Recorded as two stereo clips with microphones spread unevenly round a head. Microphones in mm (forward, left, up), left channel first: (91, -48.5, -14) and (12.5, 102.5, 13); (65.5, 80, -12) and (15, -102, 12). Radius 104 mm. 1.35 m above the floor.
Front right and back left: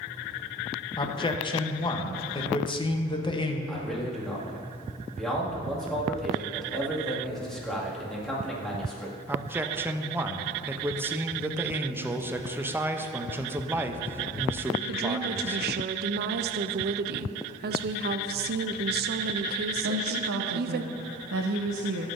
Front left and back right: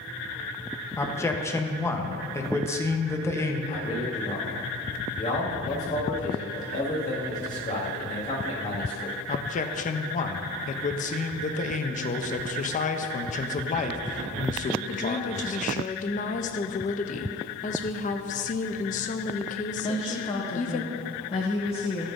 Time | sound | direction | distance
1.0 | a man speaking | straight ahead | 1.0 m
3.7 | a man speaking | 25° left | 2 m
9.3 | a man speaking | 35° left | 0.7 m
14.9 | a woman speaking | 105° left | 0.5 m
19.8 | a woman speaking | 140° left | 0.5 m